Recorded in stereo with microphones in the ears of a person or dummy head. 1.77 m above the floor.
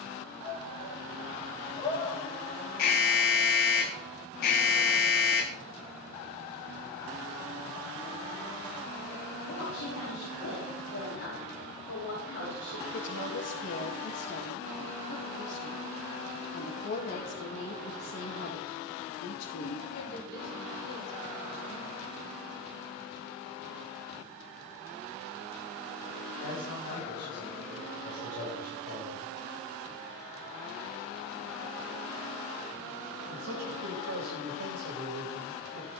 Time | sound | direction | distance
0.3 | a shout | 30° left (ahead or behind) | 6 m
2.8 | an alarm | 35° left (ahead or behind) | 1.0 m
9.4 | a woman speaking | 60° left (ahead or behind) | 5 m
12.9 | a woman speaking | 60° left (ahead or behind) | 2.5 m
19.9 | a woman speaking | 75° left (ahead or behind) | 5.5 m
26.4 | a man speaking | 45° left (ahead or behind) | 8 m
33.3 | a man speaking | 70° right (ahead or behind) | 3 m